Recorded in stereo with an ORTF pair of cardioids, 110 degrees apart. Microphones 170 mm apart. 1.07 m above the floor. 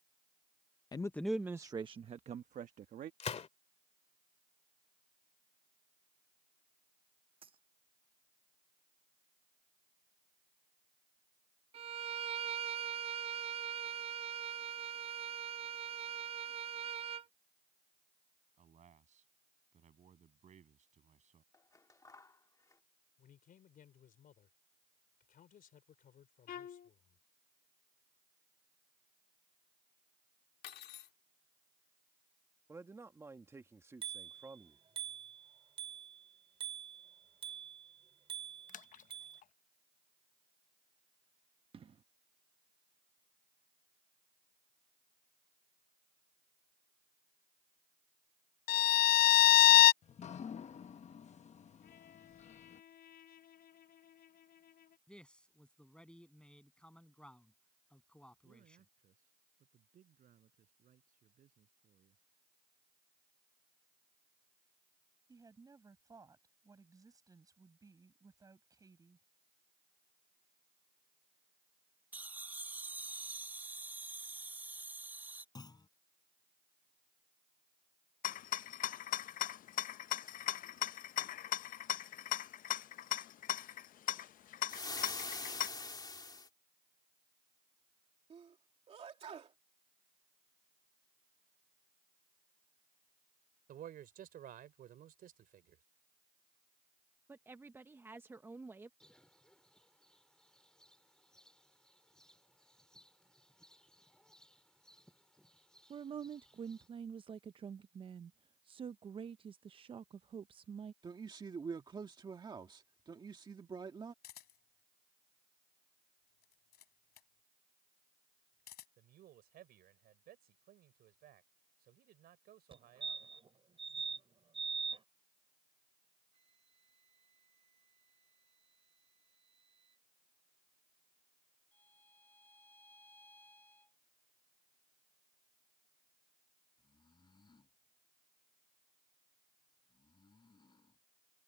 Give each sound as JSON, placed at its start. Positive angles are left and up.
{"t": 0.9, "sound": "a man speaking", "azimuth_deg": 25}
{"t": 3.2, "sound": "a gunshot", "azimuth_deg": 40}
{"t": 7.4, "sound": "a dropped coin", "azimuth_deg": -30}
{"t": 11.7, "sound": "a violin", "azimuth_deg": -35}
{"t": 18.6, "sound": "a man speaking", "azimuth_deg": -40}
{"t": 21.5, "sound": "scissors", "azimuth_deg": 20}
{"t": 23.2, "sound": "a man speaking", "azimuth_deg": 55}
{"t": 26.5, "sound": "a violin", "azimuth_deg": 60}
{"t": 30.6, "sound": "cutlery clinking", "azimuth_deg": 70}
{"t": 32.7, "sound": "a man speaking", "azimuth_deg": -15}
{"t": 34.0, "sound": "a bicycle bell", "azimuth_deg": -30}
{"t": 38.7, "sound": "a splash", "azimuth_deg": 50}
{"t": 41.7, "sound": "an explosion", "azimuth_deg": -30}
{"t": 48.7, "sound": "a violin", "azimuth_deg": 60}
{"t": 50.0, "sound": "dripping", "azimuth_deg": 40}
{"t": 51.8, "sound": "a trumpet", "azimuth_deg": 60}
{"t": 55.1, "sound": "a man speaking", "azimuth_deg": 5}
{"t": 58.4, "sound": "a man speaking", "azimuth_deg": -50}
{"t": 65.3, "sound": "a woman speaking", "azimuth_deg": -20}
{"t": 72.1, "sound": "laughter", "azimuth_deg": -10}
{"t": 75.5, "sound": "a clunk", "azimuth_deg": 25}
{"t": 78.2, "sound": "a rattle", "azimuth_deg": 55}
{"t": 84.7, "sound": "frying", "azimuth_deg": 25}
{"t": 88.3, "sound": "a sneeze", "azimuth_deg": -35}
{"t": 93.7, "sound": "a man speaking", "azimuth_deg": -55}
{"t": 97.3, "sound": "a woman speaking", "azimuth_deg": -10}
{"t": 99.0, "sound": "a bird", "azimuth_deg": 5}
{"t": 105.9, "sound": "a woman speaking", "azimuth_deg": -30}
{"t": 111.0, "sound": "a man speaking", "azimuth_deg": -25}
{"t": 114.2, "sound": "a camera shutter", "azimuth_deg": 70}
{"t": 119.0, "sound": "a man speaking", "azimuth_deg": -65}
{"t": 122.7, "sound": "a fire alarm", "azimuth_deg": -30}
{"t": 126.3, "sound": "a flute", "azimuth_deg": -35}
{"t": 131.7, "sound": "a violin", "azimuth_deg": 10}
{"t": 136.8, "sound": "snoring", "azimuth_deg": 25}